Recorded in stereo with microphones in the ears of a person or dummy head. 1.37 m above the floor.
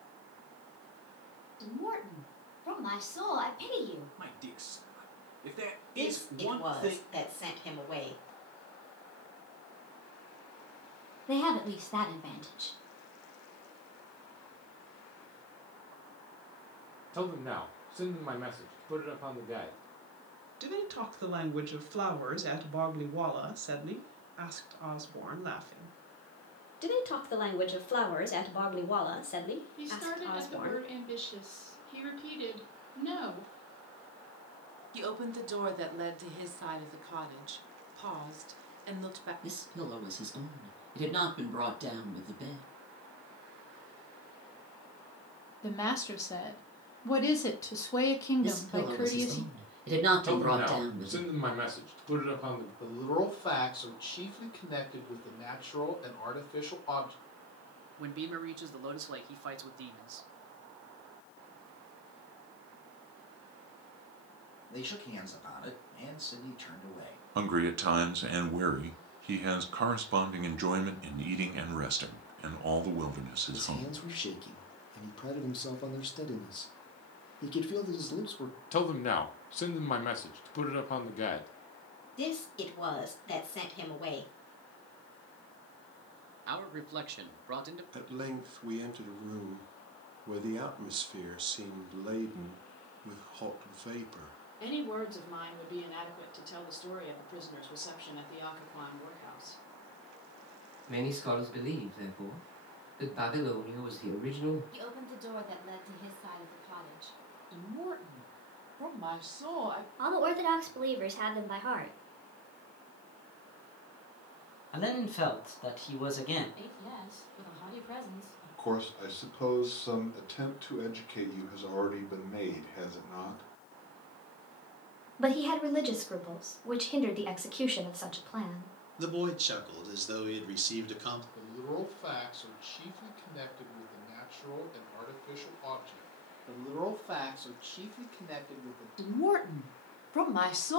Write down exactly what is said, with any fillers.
Morton, from my soul, I pity you. My dear son, if there is if one it was thing that sent him away. They have at least that advantage. Tell them now. Send them my message. Put it up on the guide. Do they talk the language of flowers at Bogley-Walla, Sedley? Asked Osborne, laughing. Do they talk the language of flowers at Bogley-Walla, Sedley? He started at the word ambitious. He repeated, no. He opened the door that led to his side of the cottage, paused, and looked back. This pillow was his own. It had not been brought down with the bed. The master said, what is it to sway a kingdom this by courtesy? It had not been Tell brought down with Send them my message. Put it up on the... The literal facts are chiefly connected with the natural and artificial object. When Bhima reaches the Lotus Lake, he fights with demons. They shook hands about it, and Sidney turned away. Hungry at times and weary, he has corresponding enjoyment in eating and resting, and all the wilderness is home. His hands were shaking, and he prided himself on their steadiness. He could feel that his lips were... Tell them now. Send them my message. Put it up on the guide. This it was that sent him away. Our reflection brought into... At length we entered a room where the atmosphere seemed laden with hot vapor. Any words of mine would be inadequate to tell the story of the prisoner's reception at the Occoquan workhouse. Many scholars believe, therefore, that Babylonia was the original... He opened the door that led to his side of the cottage. Morton, from my soul, I... All the Orthodox believers have them by heart. Olenin felt that he was again... Faith, yes, with a haughty presence. Of course, I suppose some attempt to educate you has already been made, has it not? But he had religious scruples, which hindered the execution of such a plan. The boy chuckled as though he had received a compliment. The literal facts are chiefly connected with the natural and artificial object. The literal facts are chiefly connected with the... Morton, from my soul...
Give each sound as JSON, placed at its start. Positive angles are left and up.
{"t": 1.6, "sound": "a woman speaking", "side_deg": 25, "distance_m": 2.0}
{"t": 4.2, "sound": "a man speaking", "side_deg": -75, "distance_m": 0.5}
{"t": 6.0, "sound": "a woman speaking", "side_deg": 25, "distance_m": 1.8}
{"t": 11.3, "sound": "a woman speaking", "side_deg": 5, "distance_m": 0.6}
{"t": 17.1, "sound": "a man speaking", "side_deg": -15, "distance_m": 0.6}
{"t": 20.6, "sound": "a woman speaking", "side_deg": -60, "distance_m": 0.9}
{"t": 26.8, "sound": "a woman speaking", "side_deg": 40, "distance_m": 0.9}
{"t": 29.8, "sound": "a woman speaking", "side_deg": 20, "distance_m": 1.9}
{"t": 34.9, "sound": "a woman speaking", "side_deg": -55, "distance_m": 0.6}
{"t": 39.4, "sound": "a woman speaking", "side_deg": -25, "distance_m": 1.4}
{"t": 45.6, "sound": "a woman speaking", "side_deg": 25, "distance_m": 0.7}
{"t": 48.4, "sound": "a woman speaking", "side_deg": -30, "distance_m": 1.1}
{"t": 50.2, "sound": "a man speaking", "side_deg": 0, "distance_m": 1.3}
{"t": 52.8, "sound": "a man speaking", "side_deg": 15, "distance_m": 1.1}
{"t": 58.0, "sound": "a man speaking", "side_deg": -70, "distance_m": 0.6}
{"t": 64.7, "sound": "a man speaking", "side_deg": 20, "distance_m": 1.5}
{"t": 67.3, "sound": "a man speaking", "side_deg": -60, "distance_m": 0.5}
{"t": 73.5, "sound": "a man speaking", "side_deg": 30, "distance_m": 0.9}
{"t": 78.7, "sound": "a man speaking", "side_deg": 45, "distance_m": 0.6}
{"t": 82.2, "sound": "a woman speaking", "side_deg": 35, "distance_m": 1.6}
{"t": 86.5, "sound": "a man speaking", "side_deg": -45, "distance_m": 0.5}
{"t": 87.9, "sound": "a man speaking", "side_deg": -20, "distance_m": 0.6}
{"t": 94.6, "sound": "a woman speaking", "side_deg": 35, "distance_m": 1.2}
{"t": 100.9, "sound": "a man speaking", "side_deg": -10, "distance_m": 2.0}
{"t": 104.7, "sound": "a woman speaking", "side_deg": -20, "distance_m": 1.4}
{"t": 107.5, "sound": "a woman speaking", "side_deg": -35, "distance_m": 0.8}
{"t": 110.0, "sound": "a woman speaking", "side_deg": -45, "distance_m": 0.8}
{"t": 114.7, "sound": "a man speaking", "side_deg": 35, "distance_m": 1.2}
{"t": 116.6, "sound": "a woman speaking", "side_deg": 25, "distance_m": 1.9}
{"t": 118.6, "sound": "a man speaking", "side_deg": 25, "distance_m": 1.3}
{"t": 125.2, "sound": "a woman speaking", "side_deg": -10, "distance_m": 1.0}
{"t": 129.0, "sound": "a man speaking", "side_deg": -30, "distance_m": 0.7}
{"t": 131.3, "sound": "a man speaking", "side_deg": 35, "distance_m": 1.4}
{"t": 136.5, "sound": "a man speaking", "side_deg": -15, "distance_m": 0.7}
{"t": 139.0, "sound": "a woman speaking", "side_deg": 50, "distance_m": 0.6}